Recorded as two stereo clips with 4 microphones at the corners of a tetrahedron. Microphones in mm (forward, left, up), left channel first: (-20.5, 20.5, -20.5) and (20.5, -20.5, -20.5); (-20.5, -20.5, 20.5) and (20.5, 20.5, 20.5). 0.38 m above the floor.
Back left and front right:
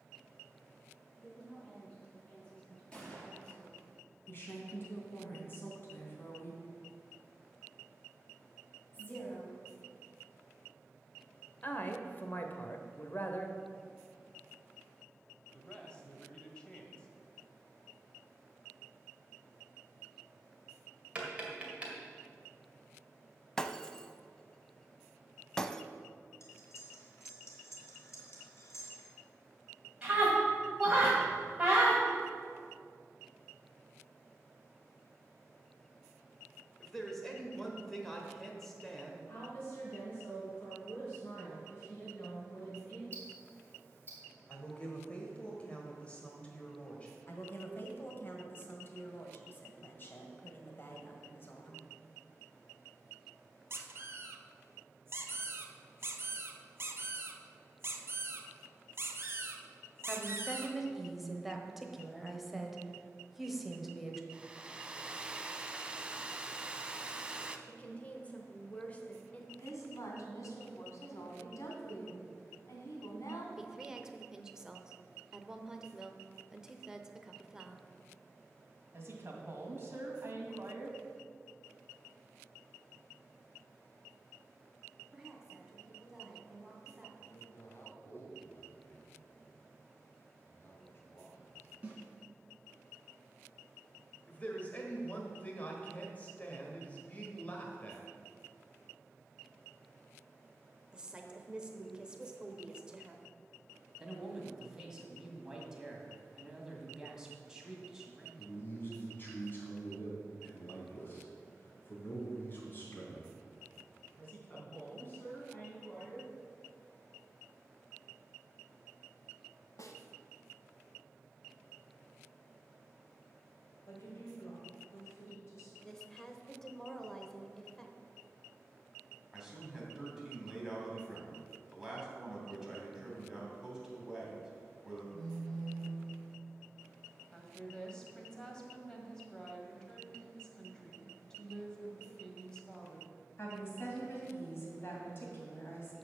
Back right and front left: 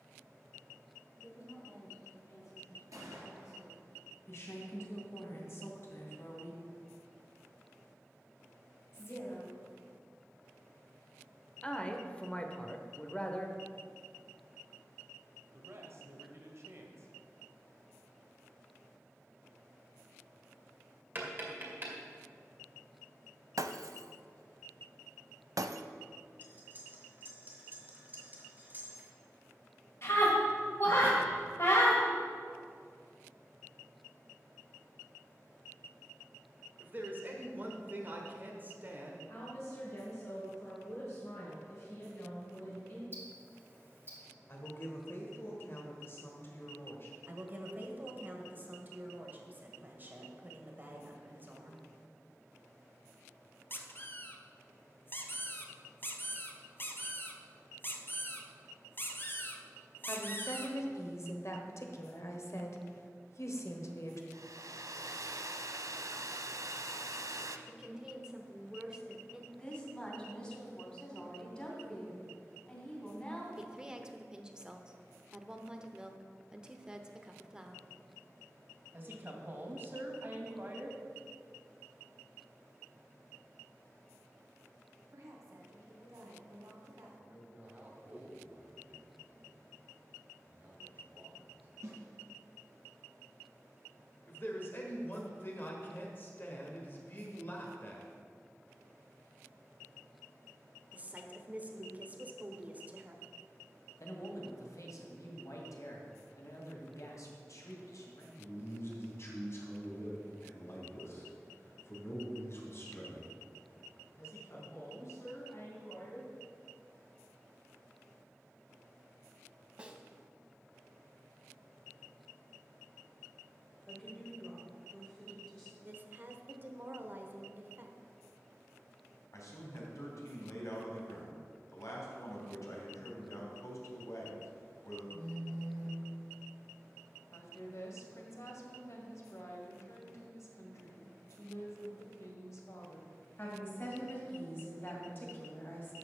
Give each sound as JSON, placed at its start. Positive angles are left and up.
{"t": 1.2, "sound": "a woman speaking", "azimuth_deg": -155, "distance_m": 2.5}
{"t": 2.9, "sound": "a gunshot", "azimuth_deg": 60, "distance_m": 2.5}
{"t": 4.3, "sound": "a woman speaking", "azimuth_deg": -175, "distance_m": 3.0}
{"t": 8.9, "sound": "a woman speaking", "azimuth_deg": -170, "distance_m": 2.5}
{"t": 11.6, "sound": "a man speaking", "azimuth_deg": 165, "distance_m": 1.0}
{"t": 15.5, "sound": "a man speaking", "azimuth_deg": 65, "distance_m": 1.7}
{"t": 21.1, "sound": "tapping", "azimuth_deg": 10, "distance_m": 2.0}
{"t": 23.6, "sound": "breaking glass", "azimuth_deg": 60, "distance_m": 0.5}
{"t": 26.4, "sound": "cutlery clinking", "azimuth_deg": 100, "distance_m": 2.0}
{"t": 30.0, "sound": "a scream", "azimuth_deg": -120, "distance_m": 1.9}
{"t": 36.8, "sound": "a man speaking", "azimuth_deg": 55, "distance_m": 1.5}
{"t": 39.3, "sound": "a woman speaking", "azimuth_deg": -165, "distance_m": 3.5}
{"t": 43.1, "sound": "ticking", "azimuth_deg": 85, "distance_m": 2.5}
{"t": 44.5, "sound": "a woman speaking", "azimuth_deg": -165, "distance_m": 1.3}
{"t": 47.3, "sound": "a woman speaking", "azimuth_deg": 95, "distance_m": 1.8}
{"t": 53.7, "sound": "a squeak", "azimuth_deg": -85, "distance_m": 0.9}
{"t": 60.1, "sound": "a woman speaking", "azimuth_deg": -130, "distance_m": 1.2}
{"t": 64.3, "sound": "a hair dryer", "azimuth_deg": 30, "distance_m": 0.6}
{"t": 67.7, "sound": "a woman speaking", "azimuth_deg": 105, "distance_m": 1.3}
{"t": 69.5, "sound": "a woman speaking", "azimuth_deg": 150, "distance_m": 2.5}
{"t": 73.6, "sound": "a woman speaking", "azimuth_deg": 5, "distance_m": 0.8}
{"t": 78.9, "sound": "a woman speaking", "azimuth_deg": -5, "distance_m": 2.0}
{"t": 85.1, "sound": "a woman speaking", "azimuth_deg": 40, "distance_m": 3.0}
{"t": 87.2, "sound": "a man speaking", "azimuth_deg": 100, "distance_m": 2.0}
{"t": 91.8, "sound": "a snare drum", "azimuth_deg": 20, "distance_m": 2.5}
{"t": 94.3, "sound": "a man speaking", "azimuth_deg": -170, "distance_m": 1.6}
{"t": 100.9, "sound": "a woman speaking", "azimuth_deg": 15, "distance_m": 0.9}
{"t": 104.0, "sound": "a man speaking", "azimuth_deg": -120, "distance_m": 2.0}
{"t": 108.4, "sound": "a man speaking", "azimuth_deg": -175, "distance_m": 3.0}
{"t": 114.2, "sound": "a woman speaking", "azimuth_deg": -170, "distance_m": 3.5}
{"t": 119.8, "sound": "a snare drum", "azimuth_deg": 115, "distance_m": 0.9}
{"t": 123.9, "sound": "a woman speaking", "azimuth_deg": 155, "distance_m": 1.7}
{"t": 125.8, "sound": "a woman speaking", "azimuth_deg": 60, "distance_m": 1.0}
{"t": 129.3, "sound": "a man speaking", "azimuth_deg": -130, "distance_m": 3.0}
{"t": 135.1, "sound": "a phone buzzing", "azimuth_deg": 55, "distance_m": 4.0}
{"t": 137.3, "sound": "a woman speaking", "azimuth_deg": -150, "distance_m": 1.9}
{"t": 143.4, "sound": "a woman speaking", "azimuth_deg": 180, "distance_m": 3.0}